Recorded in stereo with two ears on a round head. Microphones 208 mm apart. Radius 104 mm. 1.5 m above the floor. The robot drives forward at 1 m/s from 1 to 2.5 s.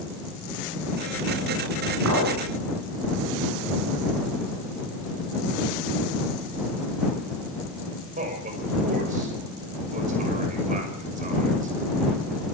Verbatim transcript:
Oh, but of course. What's already left in its eyes.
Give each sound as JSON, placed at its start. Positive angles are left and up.
{"t": 2.0, "sound": "a clink", "side_deg": -85, "distance_m": 7.0}
{"t": 8.2, "sound": "a man speaking", "side_deg": -35, "distance_m": 5.5}